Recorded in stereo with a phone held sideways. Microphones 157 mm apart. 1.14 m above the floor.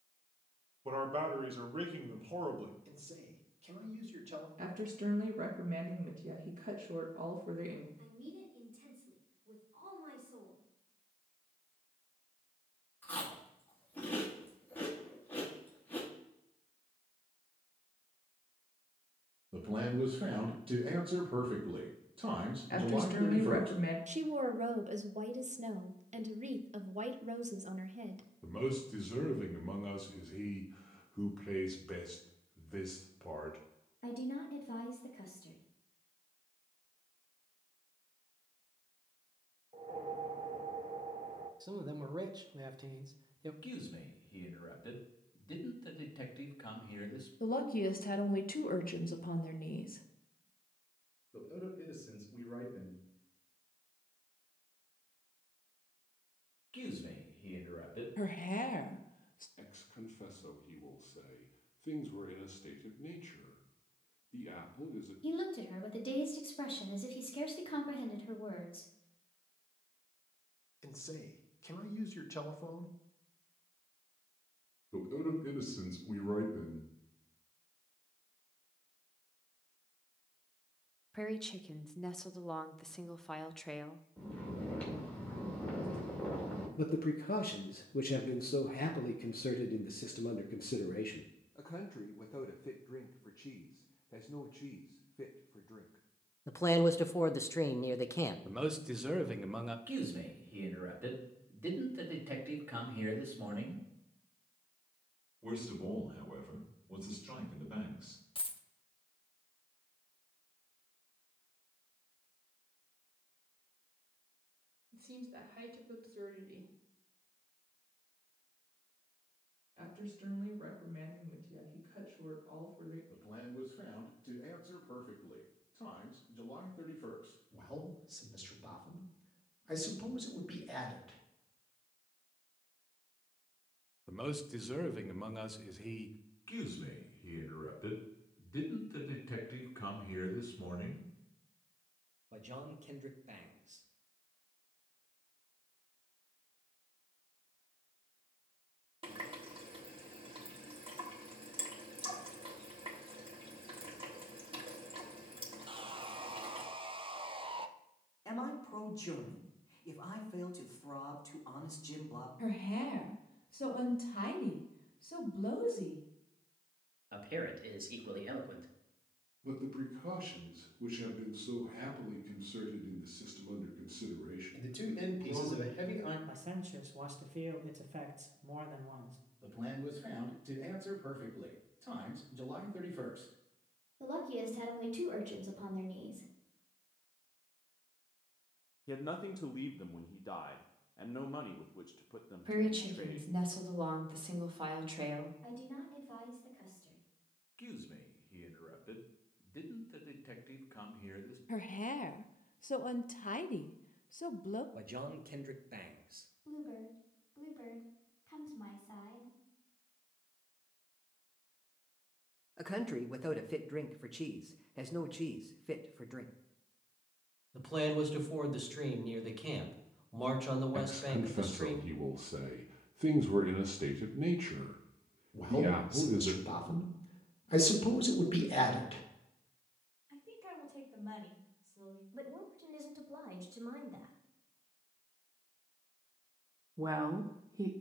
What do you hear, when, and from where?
0.8 s a man speaking: 40° right (ahead or behind), 1.3 m
2.9 s a man speaking: 40° right (ahead or behind), 2.5 m
4.6 s a woman speaking: 55° right (ahead or behind), 1.6 m
8.0 s a woman speaking: 45° right (ahead or behind), 3 m
13.0 s chewing: 10° left (ahead or behind), 2.5 m
19.5 s a man speaking: 35° right (ahead or behind), 1.1 m
22.7 s a woman speaking: 70° left (ahead or behind), 1.4 m
24.1 s a woman speaking: 50° right (ahead or behind), 0.8 m
28.4 s a man speaking: 5° left (ahead or behind), 1.1 m
34.0 s a woman speaking: 75° left (ahead or behind), 1.2 m
39.7 s a whoosh: 45° right (ahead or behind), 0.8 m
41.6 s a man speaking: 25° right (ahead or behind), 0.8 m
43.6 s a man speaking: 25° left (ahead or behind), 1.7 m
47.4 s a woman speaking: 65° left (ahead or behind), 0.9 m
51.3 s a man speaking: 15° left (ahead or behind), 4 m
56.7 s a man speaking: 45° left (ahead or behind), 1.8 m
58.2 s a woman speaking: 60° left (ahead or behind), 0.8 m
59.6 s a man speaking: 45° left (ahead or behind), 1.4 m
65.2 s a woman speaking: 35° left (ahead or behind), 1.7 m
70.8 s a man speaking: 20° left (ahead or behind), 1.2 m
74.9 s a man speaking: 15° left (ahead or behind), 2.5 m
81.1 s a woman speaking: 5° left (ahead or behind), 0.6 m
84.2 s snoring: 10° left (ahead or behind), 2.5 m
86.8 s a man speaking: 70° left (ahead or behind), 0.6 m
91.5 s a man speaking: 25° left (ahead or behind), 0.8 m
96.5 s a man speaking: 20° left (ahead or behind), 0.6 m
98.5 s a man speaking: 5° right (ahead or behind), 0.8 m
99.9 s a man speaking: 15° right (ahead or behind), 2.5 m
105.4 s a man speaking: 5° right (ahead or behind), 3.5 m
108.3 s a dropped coin: 35° left (ahead or behind), 0.7 m
114.9 s a woman speaking: 75° right (ahead or behind), 2 m
119.8 s a woman speaking: 30° right (ahead or behind), 3.5 m
123.1 s a man speaking: 30° left (ahead or behind), 1.5 m
127.5 s a man speaking: centre (ahead or behind), 2.5 m
134.1 s a man speaking: centre (ahead or behind), 0.7 m
136.5 s a man speaking: 15° left (ahead or behind), 3.5 m
142.3 s a man speaking: 50° right (ahead or behind), 1.3 m
149.0 s a running tap: 35° right (ahead or behind), 1.5 m
155.7 s sawing: 35° right (ahead or behind), 0.5 m
158.2 s a man speaking: 20° left (ahead or behind), 2 m
162.4 s a woman speaking: 65° left (ahead or behind), 1.7 m
167.1 s a man speaking: 65° right (ahead or behind), 1.5 m
169.4 s a man speaking: 70° right (ahead or behind), 1.5 m
174.5 s a man speaking: 50° left (ahead or behind), 1.9 m
176.3 s a man speaking: 50° right (ahead or behind), 1.4 m
179.4 s a man speaking: 15° right (ahead or behind), 3 m
184.0 s a woman speaking: 50° right (ahead or behind), 2.5 m
188.9 s a man speaking: 25° left (ahead or behind), 0.6 m
192.4 s a woman speaking: 30° right (ahead or behind), 1.8 m
195.4 s a woman speaking: 15° left (ahead or behind), 3.5 m
197.6 s a man speaking: 15° left (ahead or behind), 1.3 m
201.5 s a woman speaking: 55° left (ahead or behind), 0.6 m
204.8 s a man speaking: 70° right (ahead or behind), 0.8 m
206.4 s a woman speaking: 15° left (ahead or behind), 3.5 m
212.6 s a man speaking: centre (ahead or behind), 0.6 m
217.5 s a man speaking: centre (ahead or behind), 1.6 m
220.7 s a man speaking: 45° right (ahead or behind), 0.7 m
225.3 s a man speaking: 40° left (ahead or behind), 1.6 m
230.1 s a woman speaking: 20° right (ahead or behind), 3.5 m
232.1 s a woman speaking: 20° right (ahead or behind), 1.9 m
236.8 s a woman speaking: 20° right (ahead or behind), 0.6 m